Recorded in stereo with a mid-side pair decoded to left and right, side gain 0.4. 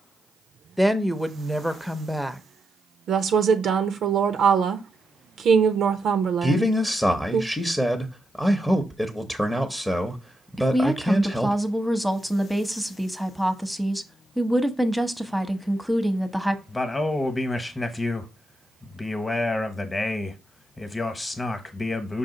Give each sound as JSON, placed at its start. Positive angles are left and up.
{"t": 0.8, "sound": "a woman speaking", "azimuth_deg": 5, "distance_m": 0.6}
{"t": 3.1, "sound": "a woman speaking", "azimuth_deg": -65, "distance_m": 0.5}
{"t": 6.4, "sound": "a man speaking", "azimuth_deg": 10, "distance_m": 0.7}
{"t": 10.6, "sound": "a woman speaking", "azimuth_deg": 0, "distance_m": 0.8}
{"t": 16.7, "sound": "a man speaking", "azimuth_deg": 25, "distance_m": 1.0}